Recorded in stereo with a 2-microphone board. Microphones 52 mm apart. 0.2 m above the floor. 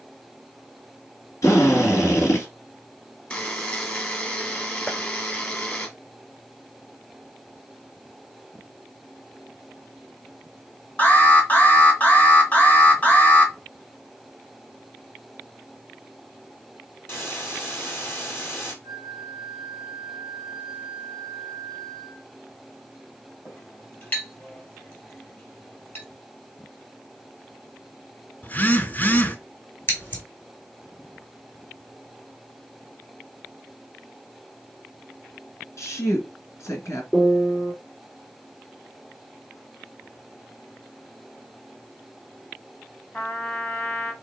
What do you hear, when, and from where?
1.4 s a drill: 55° left (ahead or behind), 2.5 m
3.3 s a buzzer: 20° left (ahead or behind), 2 m
4.9 s tapping: 45° left (ahead or behind), 2.5 m
11.0 s an alarm: 25° left (ahead or behind), 1.5 m
17.1 s a hiss: 40° left (ahead or behind), 1.8 m
18.8 s a flute: 10° right (ahead or behind), 1.8 m
23.4 s a clink: 35° left (ahead or behind), 2.5 m
28.4 s a phone buzzing: 30° left (ahead or behind), 0.7 m
29.9 s scissors: 35° left (ahead or behind), 2.5 m
35.8 s a woman speaking: 55° left (ahead or behind), 2.5 m
37.1 s a piano: 45° left (ahead or behind), 2.5 m
43.1 s a trumpet: 20° left (ahead or behind), 1.0 m